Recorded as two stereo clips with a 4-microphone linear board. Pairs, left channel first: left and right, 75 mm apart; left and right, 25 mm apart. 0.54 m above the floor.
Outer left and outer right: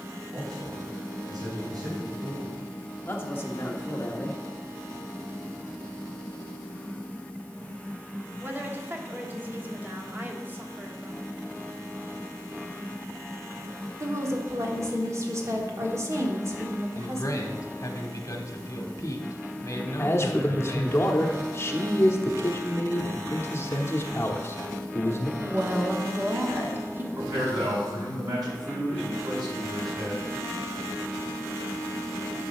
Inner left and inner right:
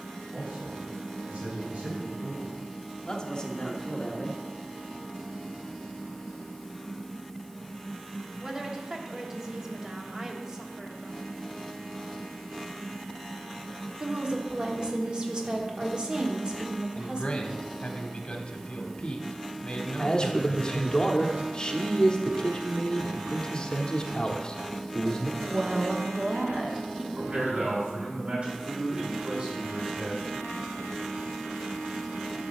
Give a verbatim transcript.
Is that what you said? Lots of us in town feel that way. Whether a defect or a disease, madame, I will suffer from. The rules of politeness and disrespect are the same as speaking of the husband. Gray, having begun to feel piqued, made no As for the missing daughter, she is the kitchen maid in Princess Sansa's palace. Who is nicknamed. Well, I'm glad. Prepare to offer him the magic food in place of his head.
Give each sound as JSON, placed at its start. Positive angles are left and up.
{"t": 0.3, "sound": "a man speaking", "side_deg": -65, "distance_m": 3.0}
{"t": 3.0, "sound": "a man speaking", "side_deg": 30, "distance_m": 1.3}
{"t": 8.4, "sound": "a woman speaking", "side_deg": -25, "distance_m": 1.1}
{"t": 14.0, "sound": "a woman speaking", "side_deg": -45, "distance_m": 1.3}
{"t": 16.9, "sound": "a man speaking", "side_deg": 45, "distance_m": 1.2}
{"t": 20.0, "sound": "a man speaking", "side_deg": 35, "distance_m": 1.0}
{"t": 25.4, "sound": "a woman speaking", "side_deg": -25, "distance_m": 1.3}
{"t": 27.1, "sound": "a man speaking", "side_deg": -60, "distance_m": 4.5}